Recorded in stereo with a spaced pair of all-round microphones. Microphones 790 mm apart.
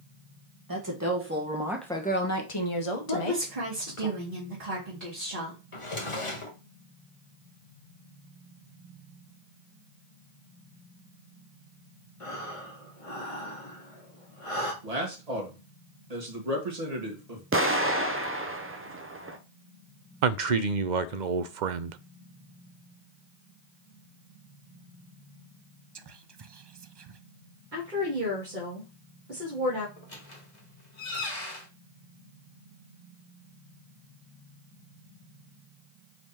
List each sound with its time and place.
0.7 s a woman speaking: 25° right (ahead or behind), 1.5 m; by 4.1 s 75° left (ahead or behind), 1.4 m
3.1 s a woman speaking: 60° right (ahead or behind), 2.5 m
5.7 s a drawer: 40° left (ahead or behind), 1.3 m
12.2 s breathing: 40° left (ahead or behind), 1.2 m
14.8 s a man speaking: 50° right (ahead or behind), 1.8 m
17.5 s an explosion: 20° right (ahead or behind), 0.5 m
20.2 s a man speaking: 70° right (ahead or behind), 0.5 m
25.9 s whispering: 35° right (ahead or behind), 0.5 m
27.7 s a woman speaking: 70° right (ahead or behind), 1.8 m
30.0 s a squeak: 60° left (ahead or behind), 1.4 m